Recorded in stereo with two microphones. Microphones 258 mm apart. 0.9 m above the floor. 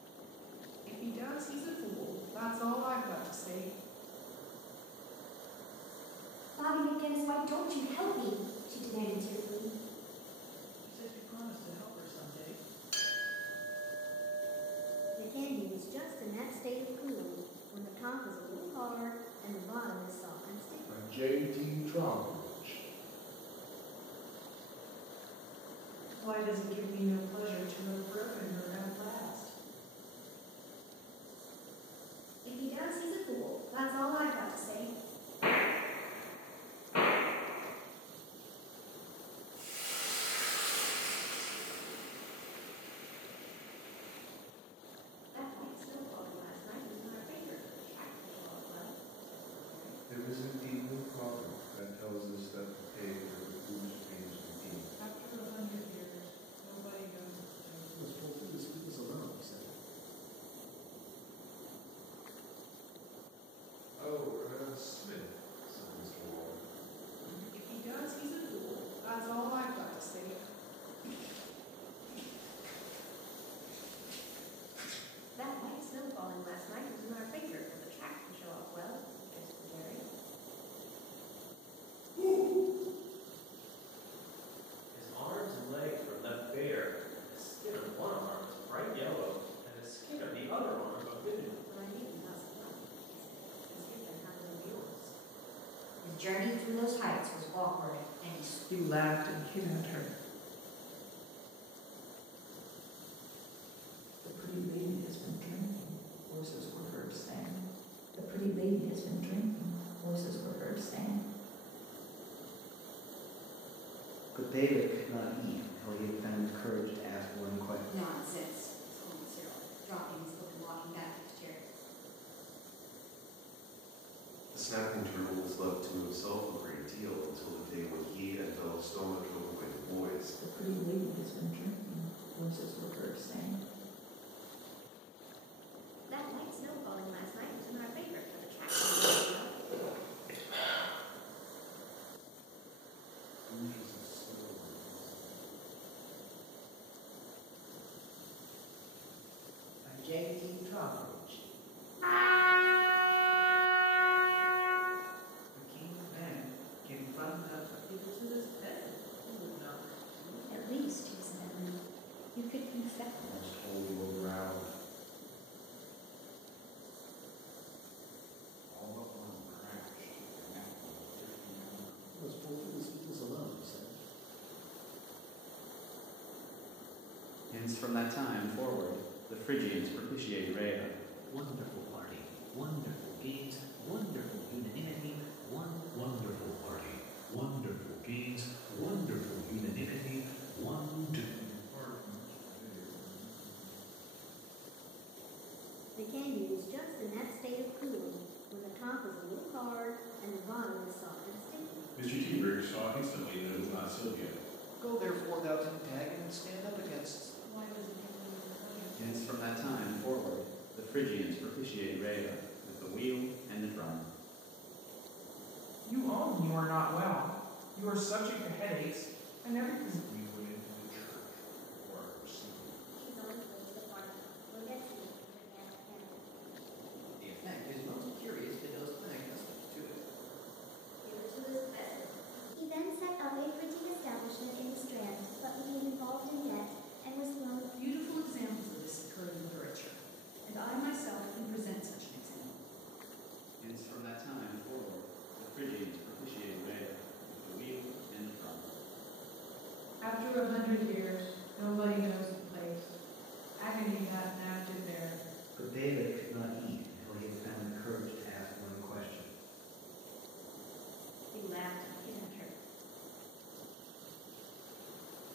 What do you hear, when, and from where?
0.9 s a woman speaking: centre (ahead or behind), 1.0 m
6.6 s a woman speaking: 35° left (ahead or behind), 1.2 m
10.8 s a man speaking: 55° left (ahead or behind), 0.9 m
12.9 s a clink: 85° left, 0.8 m
15.2 s a woman speaking: 10° right (ahead or behind), 0.6 m
20.9 s a man speaking: 65° right (ahead or behind), 1.0 m
26.2 s a woman speaking: 55° right (ahead or behind), 1.7 m
32.5 s a woman speaking: 20° right (ahead or behind), 1.0 m
35.4 s a gunshot: 75° left (ahead or behind), 0.6 m
39.5 s frying: 80° right, 1.3 m
45.3 s a woman speaking: 75° right (ahead or behind), 1.8 m
50.1 s a man speaking: 75° right (ahead or behind), 1.9 m
55.0 s a woman speaking: 25° left (ahead or behind), 0.7 m
57.9 s a man speaking: 65° right (ahead or behind), 0.7 m
64.0 s a man speaking: 35° right (ahead or behind), 1.5 m
67.5 s a woman speaking: 30° right (ahead or behind), 1.0 m
71.0 s footsteps: 5° left (ahead or behind), 1.1 m; by 75.0 s 60° right (ahead or behind), 3 m
75.4 s a woman speaking: centre (ahead or behind), 0.9 m
82.2 s a shout: 30° left (ahead or behind), 1.0 m
84.9 s a man speaking: 45° right (ahead or behind), 1.4 m
91.7 s a woman speaking: 60° right (ahead or behind), 1.2 m
96.0 s a woman speaking: 60° right (ahead or behind), 1.3 m
98.7 s a woman speaking: 55° left (ahead or behind), 0.6 m
104.2 s a woman speaking: 45° right (ahead or behind), 1.3 m
108.2 s a woman speaking: 45° right (ahead or behind), 1.5 m
114.3 s a man speaking: 10° left (ahead or behind), 0.6 m
117.9 s a woman speaking: 20° left (ahead or behind), 1.0 m
124.5 s a man speaking: 70° right (ahead or behind), 1.4 m
130.4 s a woman speaking: 45° right (ahead or behind), 1.0 m
136.1 s a woman speaking: 50° right (ahead or behind), 0.6 m
138.7 s a gasp: 45° right (ahead or behind), 0.7 m
143.5 s a man speaking: 60° right (ahead or behind), 1.8 m
149.8 s a man speaking: 55° right (ahead or behind), 1.3 m
152.0 s a trumpet: 55° left (ahead or behind), 0.6 m
155.5 s a man speaking: 60° right (ahead or behind), 1.8 m
157.9 s a woman speaking: 50° right (ahead or behind), 1.3 m
160.5 s a woman speaking: 25° left (ahead or behind), 0.5 m
163.1 s a man speaking: 5° left (ahead or behind), 1.2 m
168.7 s a man speaking: 50° right (ahead or behind), 1.5 m
172.1 s a man speaking: 20° right (ahead or behind), 0.7 m
177.5 s a man speaking: 10° left (ahead or behind), 0.6 m
181.3 s a man speaking: 25° right (ahead or behind), 0.6 m
185.9 s a man speaking: 35° left (ahead or behind), 1.0 m
191.3 s a man speaking: 60° right (ahead or behind), 1.7 m
196.0 s a woman speaking: 5° right (ahead or behind), 0.6 m
202.0 s a man speaking: 30° left (ahead or behind), 1.2 m
204.8 s a man speaking: centre (ahead or behind), 0.7 m
207.4 s a woman speaking: 40° right (ahead or behind), 0.7 m
209.0 s a man speaking: 10° left (ahead or behind), 0.8 m
215.9 s a woman speaking: 10° right (ahead or behind), 1.0 m
220.1 s a man speaking: 50° right (ahead or behind), 1.3 m
223.0 s a woman speaking: 5° left (ahead or behind), 0.8 m
227.2 s a man speaking: 30° right (ahead or behind), 0.6 m
231.0 s a woman speaking: 75° right (ahead or behind), 1.8 m
232.6 s a woman speaking: 45° right (ahead or behind), 0.6 m
237.8 s a woman speaking: 40° left (ahead or behind), 0.7 m
243.6 s a man speaking: 50° right (ahead or behind), 1.9 m
250.0 s a woman speaking: 60° right (ahead or behind), 1.5 m
255.6 s a man speaking: 50° right (ahead or behind), 0.7 m
261.3 s a woman speaking: 35° left (ahead or behind), 0.6 m